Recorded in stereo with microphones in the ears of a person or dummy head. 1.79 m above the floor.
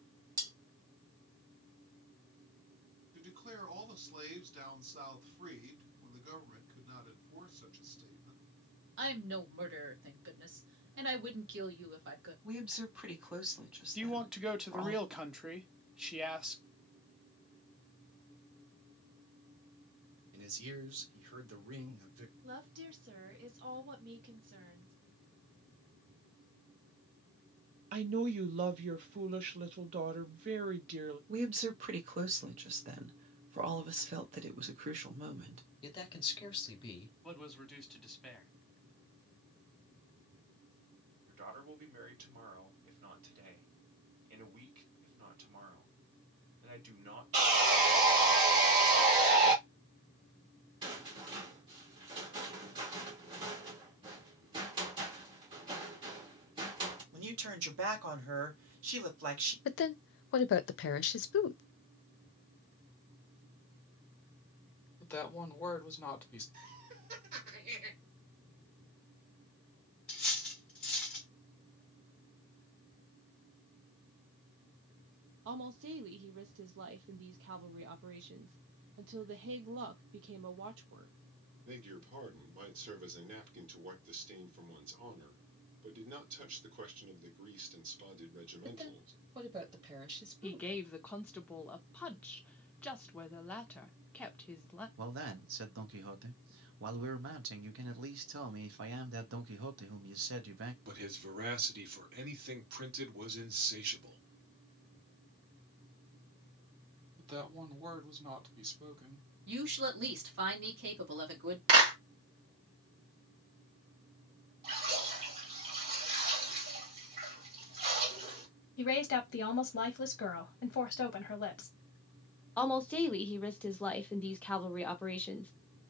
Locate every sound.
0.4 s cutlery clinking: 20° right (ahead or behind), 1.7 m
3.1 s a man speaking: 45° right (ahead or behind), 2 m
9.0 s a woman speaking: 65° right (ahead or behind), 1.5 m
12.4 s a woman speaking: 5° right (ahead or behind), 1.5 m
13.9 s a man speaking: 5° right (ahead or behind), 0.8 m
20.3 s a man speaking: 75° right (ahead or behind), 1.6 m
22.4 s a woman speaking: 55° right (ahead or behind), 1.5 m
27.9 s a woman speaking: 35° right (ahead or behind), 0.6 m
31.3 s a woman speaking: 40° right (ahead or behind), 0.8 m
35.8 s a man speaking: 25° left (ahead or behind), 1.3 m
37.2 s a man speaking: centre (ahead or behind), 1.4 m
41.3 s a man speaking: 45° right (ahead or behind), 2 m
47.3 s sawing: 35° right (ahead or behind), 1.0 m
50.8 s a rattle: 30° right (ahead or behind), 1.5 m
57.1 s a man speaking: 75° right (ahead or behind), 1.7 m
59.6 s a woman speaking: 60° left (ahead or behind), 0.5 m
65.0 s a woman speaking: 10° left (ahead or behind), 1.2 m
66.5 s laughter: 45° right (ahead or behind), 1.9 m
70.1 s cutlery clinking: 5° left (ahead or behind), 0.9 m
75.5 s a woman speaking: 70° right (ahead or behind), 0.5 m
81.7 s a man speaking: 40° right (ahead or behind), 1.8 m
88.6 s a woman speaking: 35° right (ahead or behind), 1.7 m
90.4 s a woman speaking: 5° left (ahead or behind), 0.6 m
95.0 s a man speaking: 70° right (ahead or behind), 0.9 m
100.8 s a man speaking: 55° right (ahead or behind), 1.6 m
107.2 s a woman speaking: 30° right (ahead or behind), 1.4 m
109.5 s a woman speaking: 60° right (ahead or behind), 1.6 m
111.7 s a clap: 45° right (ahead or behind), 1.7 m
114.6 s a splash: 45° right (ahead or behind), 2 m
118.8 s a woman speaking: 50° left (ahead or behind), 0.7 m
122.6 s a woman speaking: 5° left (ahead or behind), 0.6 m